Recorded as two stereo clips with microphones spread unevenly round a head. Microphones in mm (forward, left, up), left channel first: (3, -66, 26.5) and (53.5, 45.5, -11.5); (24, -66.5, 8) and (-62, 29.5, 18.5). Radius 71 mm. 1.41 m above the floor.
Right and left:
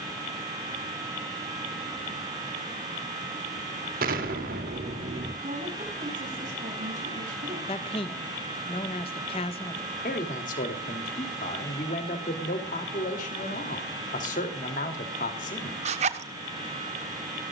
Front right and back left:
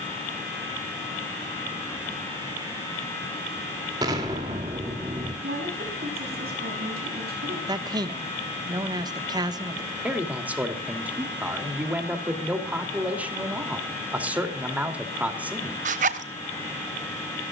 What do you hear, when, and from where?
4.0 s an explosion: 65° left, 3 m
5.4 s a woman speaking: 105° left, 8.5 m
7.7 s a man speaking: 170° right, 1.5 m
10.0 s a man speaking: 150° right, 3 m
15.8 s a zipper: 95° left, 1.2 m